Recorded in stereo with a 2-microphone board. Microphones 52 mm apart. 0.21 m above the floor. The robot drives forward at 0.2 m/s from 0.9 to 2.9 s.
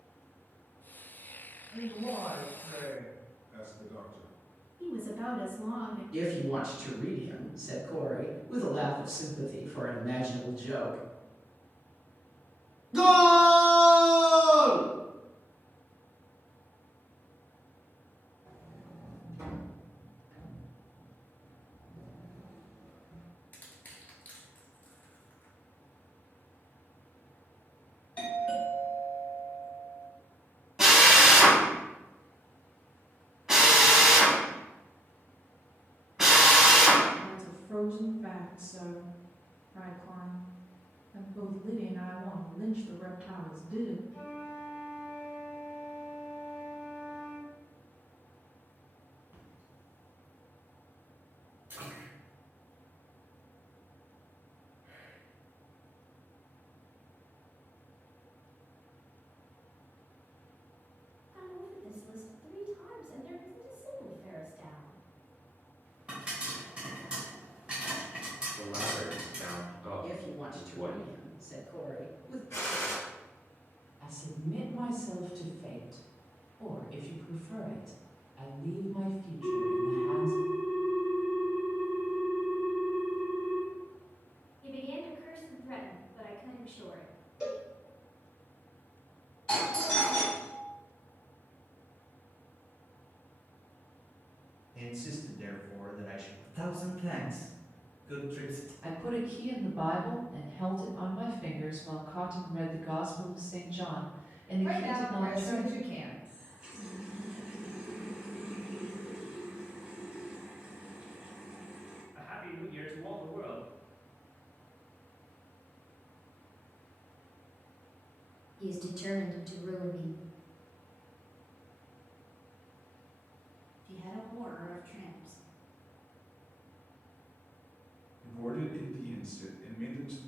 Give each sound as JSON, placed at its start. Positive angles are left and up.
{"t": 1.7, "sound": "a man speaking", "side_deg": -45, "distance_m": 1.6}
{"t": 4.8, "sound": "a woman speaking", "side_deg": -40, "distance_m": 1.3}
{"t": 6.1, "sound": "a woman speaking", "side_deg": -5, "distance_m": 2.0}
{"t": 12.9, "sound": "a shout", "side_deg": -15, "distance_m": 1.0}
{"t": 18.4, "sound": "a sliding door", "side_deg": -75, "distance_m": 1.6}
{"t": 23.5, "sound": "crushing", "side_deg": 40, "distance_m": 0.9}
{"t": 28.2, "sound": "a doorbell", "side_deg": 25, "distance_m": 1.5}
{"t": 30.8, "sound": "a drill", "side_deg": -10, "distance_m": 0.7}
{"t": 37.2, "sound": "a woman speaking", "side_deg": -25, "distance_m": 1.5}
{"t": 44.1, "sound": "a flute", "side_deg": 45, "distance_m": 1.2}
{"t": 49.3, "sound": "a splash", "side_deg": -45, "distance_m": 1.0}
{"t": 54.8, "sound": "whispering", "side_deg": -35, "distance_m": 1.3}
{"t": 61.3, "sound": "a woman speaking", "side_deg": -20, "distance_m": 1.1}
{"t": 66.1, "sound": "a pop", "side_deg": -20, "distance_m": 1.5}
{"t": 68.6, "sound": "a man speaking", "side_deg": -25, "distance_m": 1.3}
{"t": 70.0, "sound": "a woman speaking", "side_deg": -5, "distance_m": 1.7}
{"t": 72.5, "sound": "a gunshot", "side_deg": 70, "distance_m": 0.9}
{"t": 74.0, "sound": "a woman speaking", "side_deg": 0, "distance_m": 1.2}
{"t": 79.4, "sound": "a ringtone", "side_deg": -45, "distance_m": 0.8}
{"t": 84.6, "sound": "a woman speaking", "side_deg": 35, "distance_m": 1.2}
{"t": 87.4, "sound": "a cowbell", "side_deg": -15, "distance_m": 2.0}
{"t": 89.5, "sound": "a doorbell", "side_deg": 20, "distance_m": 1.5}
{"t": 94.7, "sound": "a man speaking", "side_deg": -5, "distance_m": 1.1}
{"t": 96.4, "sound": "a man speaking", "side_deg": -55, "distance_m": 2.0}
{"t": 98.8, "sound": "a woman speaking", "side_deg": -25, "distance_m": 1.0}
{"t": 104.6, "sound": "a woman speaking", "side_deg": -35, "distance_m": 1.3}
{"t": 106.2, "sound": "a running tap", "side_deg": -20, "distance_m": 0.6}
{"t": 112.1, "sound": "a man speaking", "side_deg": -10, "distance_m": 1.7}
{"t": 118.6, "sound": "a woman speaking", "side_deg": 0, "distance_m": 1.3}
{"t": 123.8, "sound": "a woman speaking", "side_deg": -45, "distance_m": 1.6}
{"t": 128.2, "sound": "a man speaking", "side_deg": 20, "distance_m": 1.3}